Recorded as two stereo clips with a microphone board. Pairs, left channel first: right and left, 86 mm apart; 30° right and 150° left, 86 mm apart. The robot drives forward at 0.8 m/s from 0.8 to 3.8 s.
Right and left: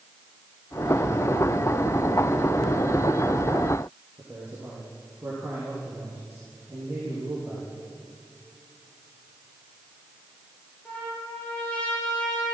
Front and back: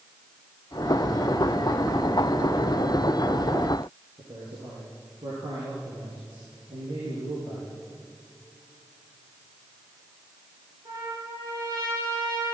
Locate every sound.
4.2 s a man speaking: 150° left, 6 m
10.8 s a trumpet: 165° right, 8.5 m